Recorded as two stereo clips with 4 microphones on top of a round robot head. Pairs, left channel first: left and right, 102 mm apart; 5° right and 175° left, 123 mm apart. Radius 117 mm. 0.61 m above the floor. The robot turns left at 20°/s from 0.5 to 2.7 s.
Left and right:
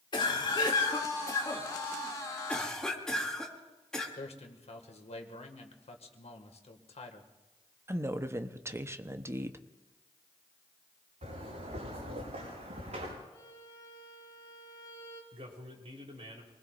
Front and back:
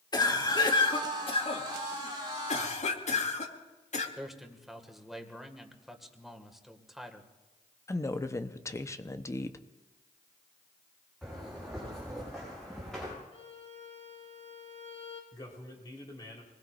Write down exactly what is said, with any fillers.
Thurston felt his laboring and clutched Mona still tighter. A note of invitation, indeed. Government needed a man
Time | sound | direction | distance
0.1 | a cough | 50° left | 2.5 m
4.2 | a man speaking | 90° left | 2 m
7.9 | a woman speaking | 50° right | 0.9 m
11.2 | footsteps | 90° right | 7.5 m
13.3 | a violin | 35° left | 4 m
15.3 | a man speaking | 60° right | 3.5 m